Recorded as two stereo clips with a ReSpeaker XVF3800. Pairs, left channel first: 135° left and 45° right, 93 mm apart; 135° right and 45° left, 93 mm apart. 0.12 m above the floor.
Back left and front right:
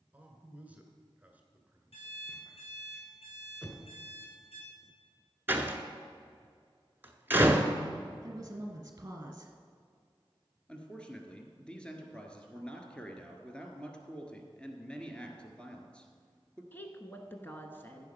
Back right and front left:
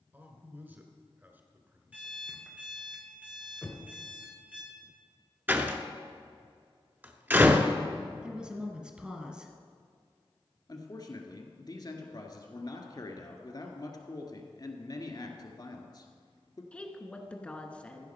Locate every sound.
0.1 s a man speaking: 5° left, 1.4 m
1.9 s an alarm clock: 120° left, 3 m
3.6 s knocking: 105° right, 1.5 m
5.5 s a door slam: straight ahead, 0.9 m
8.2 s a woman speaking: 25° right, 1.4 m
10.7 s a man speaking: 150° right, 1.4 m
16.7 s a woman speaking: 165° left, 1.1 m